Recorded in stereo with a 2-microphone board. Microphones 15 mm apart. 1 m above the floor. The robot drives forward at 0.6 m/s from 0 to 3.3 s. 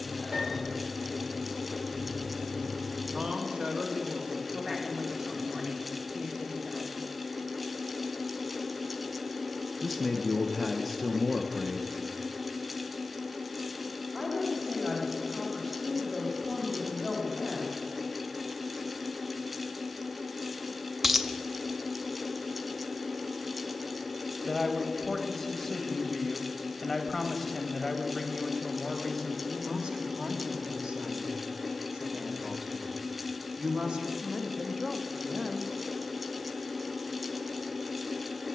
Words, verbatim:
Oh, Carol Limon. Go back and look at some morning. See if it does. This made the old hag still more afraid. I like to think I was a proper schoolgirl as long as it's no head. That I would report his decision to you, and I promised him that I would bring you into a more reasonable... You asked the Parliament to decide that, said Anne Falstaff. You lost your permit at the job, then.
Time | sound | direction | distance
0.3 | a piano | 50° right (ahead or behind) | 4 m
3.1 | a man speaking | 50° right (ahead or behind) | 1.8 m
4.5 | a woman speaking | 45° right (ahead or behind) | 2 m
9.8 | a man speaking | 5° right (ahead or behind) | 0.7 m
14.1 | a woman speaking | centre (ahead or behind) | 2.0 m
21.0 | a dropped coin | 15° right (ahead or behind) | 0.6 m
24.4 | a man speaking | 10° left (ahead or behind) | 1.3 m
29.5 | a woman speaking | 55° right (ahead or behind) | 1.7 m
34.2 | a woman speaking | 10° right (ahead or behind) | 1.0 m